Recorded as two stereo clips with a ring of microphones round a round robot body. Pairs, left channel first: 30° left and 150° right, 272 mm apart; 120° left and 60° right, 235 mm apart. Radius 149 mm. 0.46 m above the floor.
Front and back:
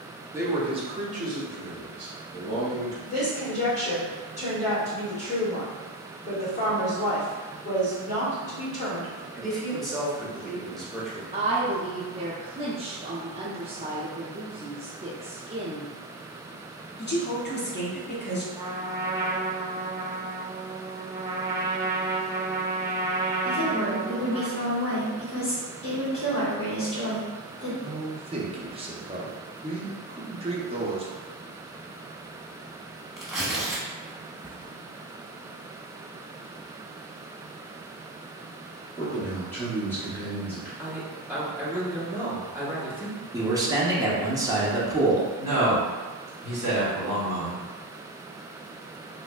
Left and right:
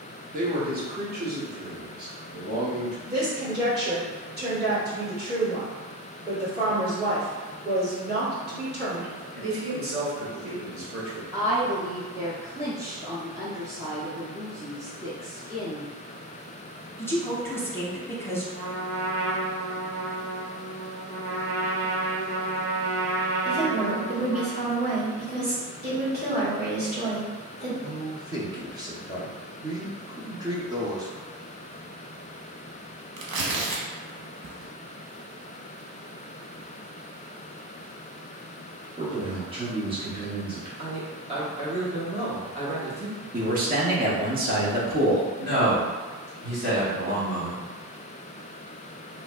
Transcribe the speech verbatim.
They were his creatures of dreams, belonging to... This conjecture turned out to be the true one, but the farmer's wife was not to be turned. And if he himself concluded this virtue, I believe they're clinched on the underside of the boso's thick skin. Did you hope to escape because... If it were, it would be thrown away, because it would kill our greatest joy. The... Oh, thank you, Senpai. We couldn't drink those. What were our children's companions? I, I, I really don't know. I rather think... We were standing at one side of the pool. No. He said after a long moment.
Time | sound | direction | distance
0.3 | a man speaking | 75° right | 0.9 m
3.0 | a woman speaking | 30° right | 1.9 m
9.3 | a man speaking | 60° right | 1.3 m
11.3 | a woman speaking | 115° right | 0.7 m
17.0 | a woman speaking | 45° left | 1.1 m
18.6 | a trumpet | 75° right | 0.6 m
23.4 | a woman speaking | 30° right | 1.7 m
27.8 | a man speaking | 110° right | 0.8 m
33.2 | tearing paper | 60° right | 0.7 m
39.0 | a man speaking | 40° right | 1.1 m
40.8 | a man speaking | 75° right | 1.3 m
43.3 | a man speaking | 80° right | 0.9 m
45.4 | a man speaking | 75° right | 1.7 m